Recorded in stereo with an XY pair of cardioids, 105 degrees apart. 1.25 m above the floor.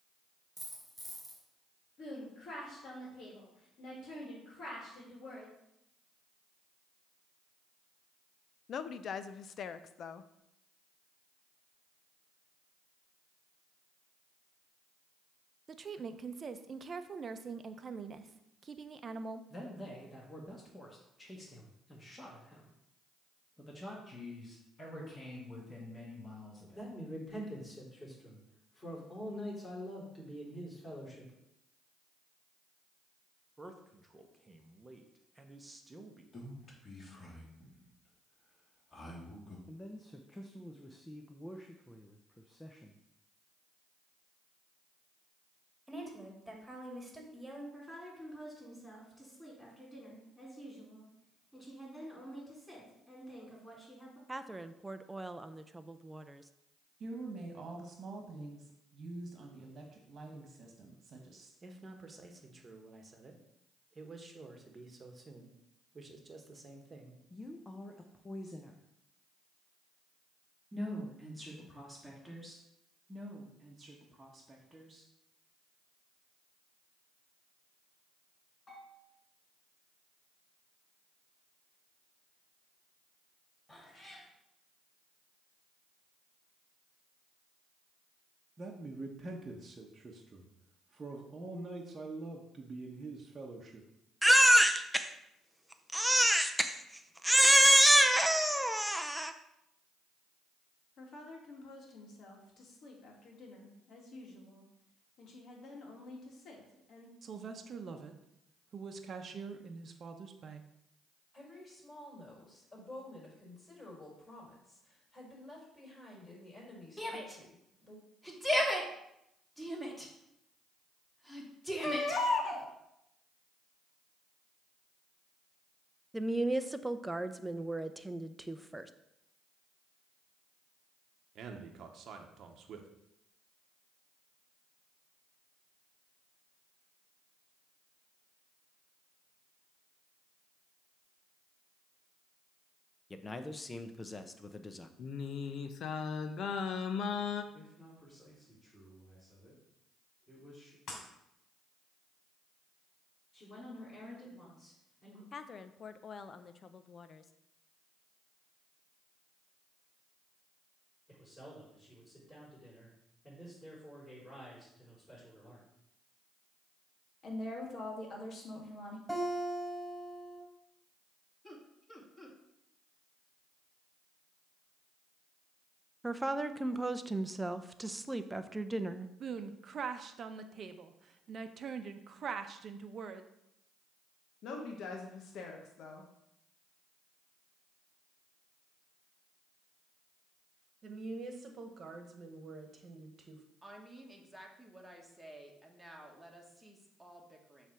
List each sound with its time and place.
0.6 s a dropped coin: 5° right, 3 m
2.0 s a woman speaking: 60° left, 2 m
8.7 s a woman speaking: 55° left, 0.5 m
15.7 s a woman speaking: 35° right, 0.7 m
19.5 s a man speaking: 15° left, 1.5 m
24.1 s a man speaking: 40° left, 4 m
26.7 s a man speaking: 15° left, 4 m
33.6 s a man speaking: 15° right, 0.9 m
36.3 s a man speaking: 35° left, 3.5 m
39.7 s a man speaking: 10° left, 0.8 m
45.9 s a woman speaking: 5° right, 2.5 m
47.7 s a woman speaking: straight ahead, 4 m
54.3 s a woman speaking: 10° right, 0.6 m
57.0 s a woman speaking: 50° right, 1.3 m
61.6 s a man speaking: 25° right, 1.3 m
67.3 s a woman speaking: 25° left, 0.8 m
70.7 s a woman speaking: 10° right, 3 m
73.1 s a woman speaking: 10° right, 1.3 m
78.7 s a bell: 30° left, 3.5 m
83.7 s a cat meowing: 20° left, 2.5 m
88.6 s a man speaking: 25° right, 1.0 m
94.2 s a baby crying: straight ahead, 0.5 m
101.0 s a woman speaking: 60° left, 2 m
107.2 s a woman speaking: 45° right, 0.8 m
111.3 s a woman speaking: 30° left, 4.5 m
117.0 s a shout: 5° left, 2.5 m
121.8 s a baby crying: 50° left, 1.5 m
126.1 s a woman speaking: 10° right, 0.5 m
131.3 s a man speaking: 65° right, 0.9 m
143.1 s a man speaking: 25° left, 0.8 m
145.0 s singing: 65° left, 0.6 m
147.5 s a man speaking: 10° left, 3 m
150.9 s breaking glass: 65° left, 2.5 m
153.3 s a woman speaking: 45° left, 4 m
155.3 s a woman speaking: 45° left, 0.6 m
161.1 s a man speaking: 15° left, 4 m
167.2 s a woman speaking: 45° left, 2 m
169.1 s a guitar: 5° left, 4 m
171.4 s laughter: 20° left, 2.5 m
176.0 s a woman speaking: 10° right, 0.6 m
179.2 s a woman speaking: 50° right, 0.8 m
184.4 s a woman speaking: 65° left, 1.0 m
190.8 s a woman speaking: 40° right, 1.3 m
193.6 s a woman speaking: 5° right, 1.6 m